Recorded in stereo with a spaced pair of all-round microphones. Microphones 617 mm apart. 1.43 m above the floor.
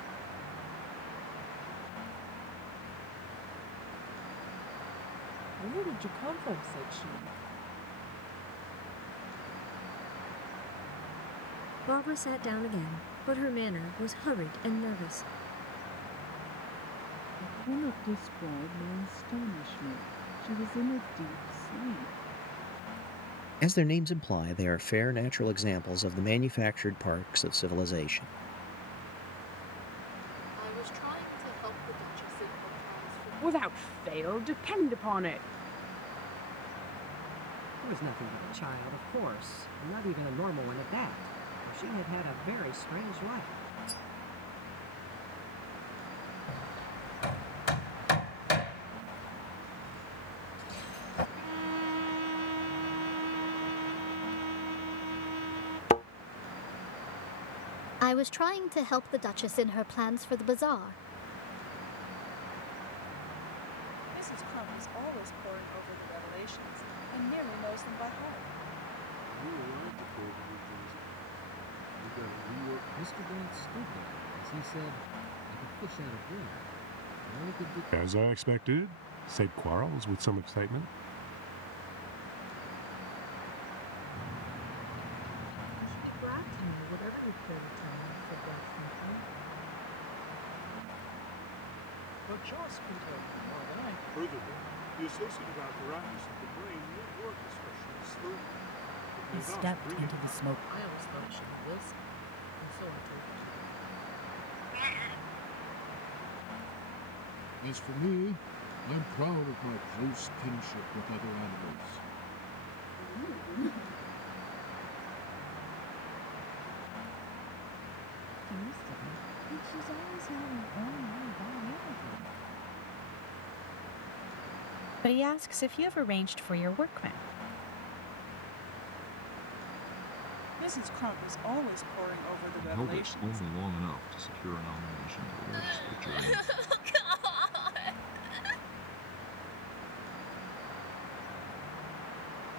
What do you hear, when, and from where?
5.6 s a woman speaking: 10° right (ahead or behind)
11.9 s a woman speaking: 20° left (ahead or behind)
17.4 s a woman speaking: 15° left (ahead or behind)
23.6 s a man speaking: 15° left (ahead or behind)
30.6 s a woman speaking: 80° right
33.4 s a woman speaking: centre (ahead or behind)
37.8 s a man speaking: 30° right (ahead or behind)
43.9 s cutlery clinking: 55° left (ahead or behind)
46.5 s hammering: 75° left (ahead or behind)
51.4 s a violin: 50° right (ahead or behind)
55.9 s a thud: 10° left (ahead or behind)
58.0 s a woman speaking: 70° left (ahead or behind)
64.1 s a woman speaking: 70° left (ahead or behind)
69.3 s a man speaking: 30° right (ahead or behind)
73.0 s a man speaking: 15° right (ahead or behind)
77.9 s a man speaking: 40° right (ahead or behind)
84.1 s a microwave: 10° right (ahead or behind)
85.8 s a woman speaking: 85° left
92.3 s a woman speaking: 70° left (ahead or behind)
94.2 s a man speaking: centre (ahead or behind)
99.3 s a man speaking: 45° right (ahead or behind)
100.7 s a woman speaking: 75° left (ahead or behind)
104.7 s a cat meowing: 15° right (ahead or behind)
107.6 s a man speaking: 30° left (ahead or behind)
113.0 s laughter: 25° left (ahead or behind)
118.5 s a woman speaking: 10° left (ahead or behind)
125.0 s a woman speaking: 55° left (ahead or behind)
130.6 s a woman speaking: 45° right (ahead or behind)
132.6 s a man speaking: centre (ahead or behind)
135.5 s crying: 40° left (ahead or behind)